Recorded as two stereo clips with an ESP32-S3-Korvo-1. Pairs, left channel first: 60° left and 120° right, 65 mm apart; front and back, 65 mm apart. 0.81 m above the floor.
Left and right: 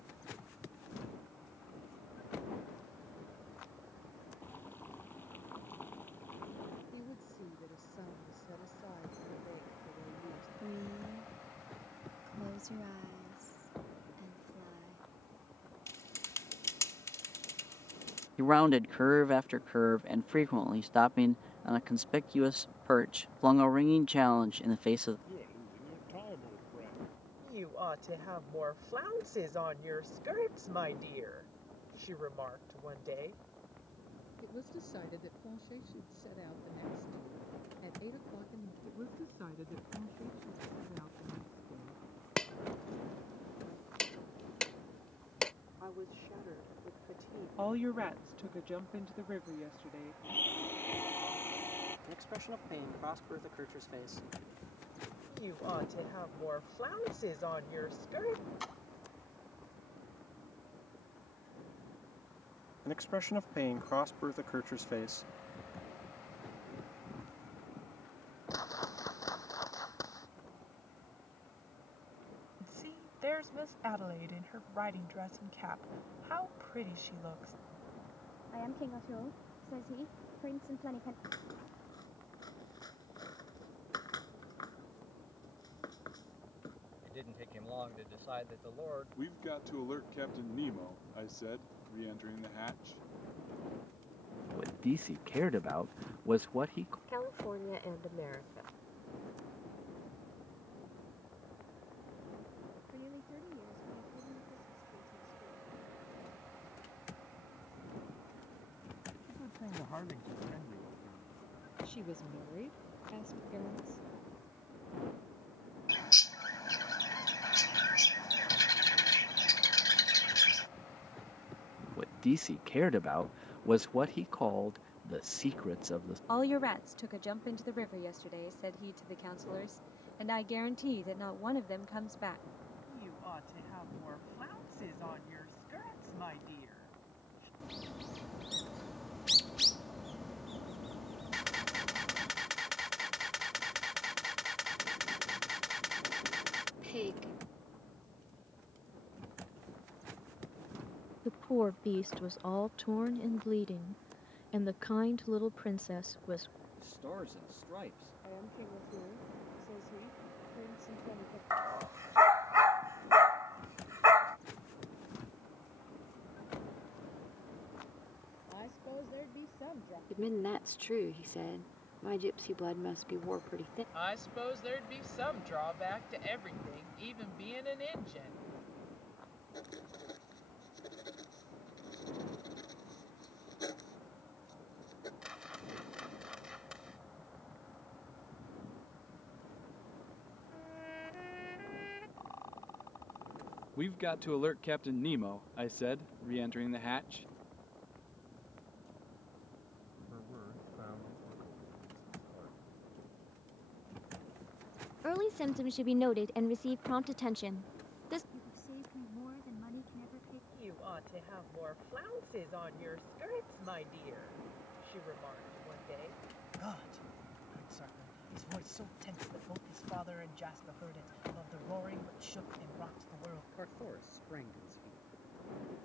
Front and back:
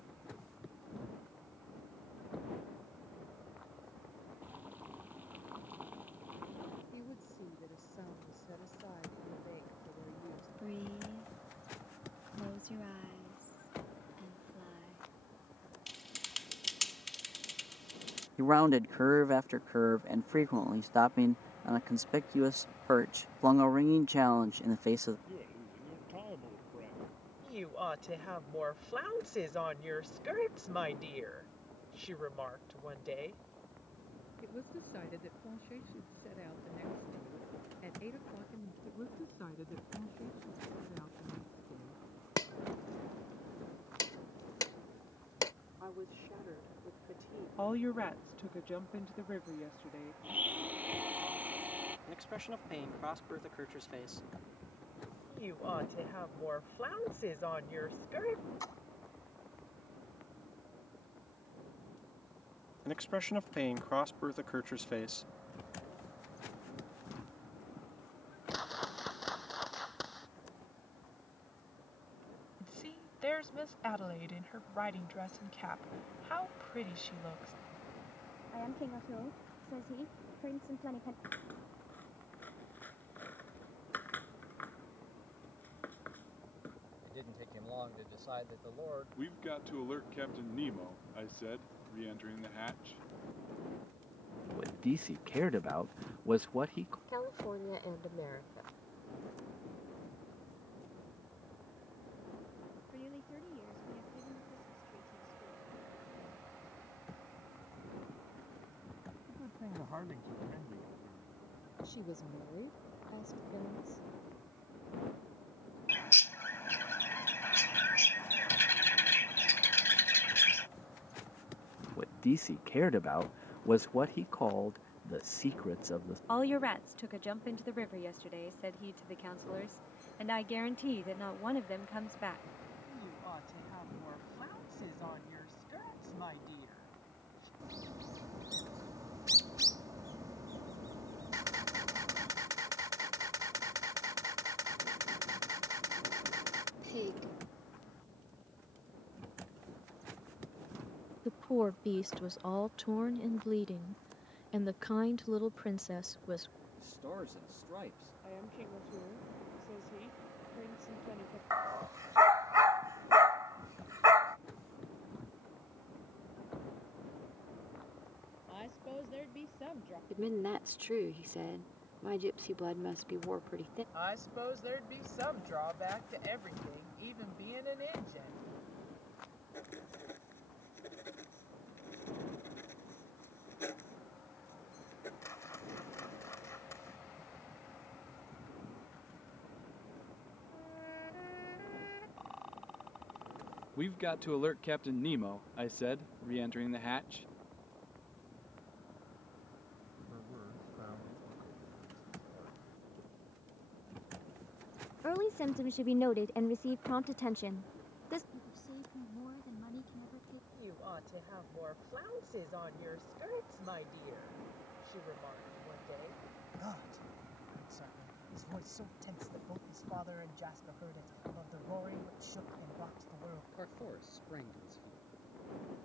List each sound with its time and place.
4.4 s boiling: 115° left
6.9 s a woman speaking: 35° left
10.6 s a woman speaking: 120° right
15.9 s typing on a keyboard: 85° left
18.4 s a man speaking: 165° left
25.3 s a man speaking: 115° left
27.4 s a woman speaking: 95° right
34.4 s a woman speaking: 65° left
38.8 s a woman speaking: 65° right
42.4 s chopping: 20° right
45.8 s a woman speaking: 145° right
47.6 s a woman speaking: 60° right
50.2 s a blender: 115° left
52.1 s a man speaking: 100° right
55.3 s a woman speaking: 55° left
58.6 s a splash: 30° right
62.9 s a man speaking: 75° left
68.5 s a whoosh: 90° left
72.6 s a woman speaking: 75° right
78.5 s a woman speaking: 35° left
81.2 s scissors: 60° left
87.0 s a man speaking: straight behind
89.2 s a man speaking: 65° left
94.6 s a man speaking: 140° right
97.1 s a woman speaking: 15° left
102.9 s a woman speaking: 80° right
109.3 s a man speaking: 120° left
111.8 s a woman speaking: 20° right
115.9 s a bird: 50° left
122.0 s a man speaking: 40° right
126.3 s a woman speaking: 55° left
132.9 s a woman speaking: 10° left
137.6 s a bird: 150° left
141.3 s a camera shutter: 155° left
146.8 s a woman speaking: 165° left
151.2 s a woman speaking: 100° left
156.8 s a man speaking: 165° right
158.2 s a woman speaking: 95° left
161.5 s a dog barking: 155° right
168.5 s a woman speaking: 95° left
170.1 s a woman speaking: 120° left
173.9 s a woman speaking: 140° left
179.5 s writing: 50° left
185.2 s a whoosh: 45° right
190.5 s a trumpet: 35° right
192.2 s a rattle: 95° left
193.8 s a man speaking: 30° left
200.1 s a man speaking: 160° right
205.0 s a woman speaking: 30° right
208.3 s a woman speaking: 10° left
210.5 s a woman speaking: straight behind
216.6 s a man speaking: 160° left
223.5 s a man speaking: 15° left